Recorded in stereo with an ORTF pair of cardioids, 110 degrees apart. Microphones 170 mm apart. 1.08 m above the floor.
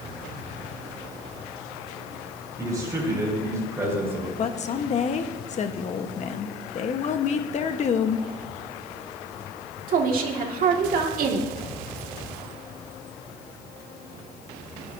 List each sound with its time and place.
2.6 s a man speaking: 20° right, 5.5 m; by 4.3 s 15° right, 4 m
4.4 s a woman speaking: 45° left, 1.3 m
9.9 s a woman speaking: 60° right, 2 m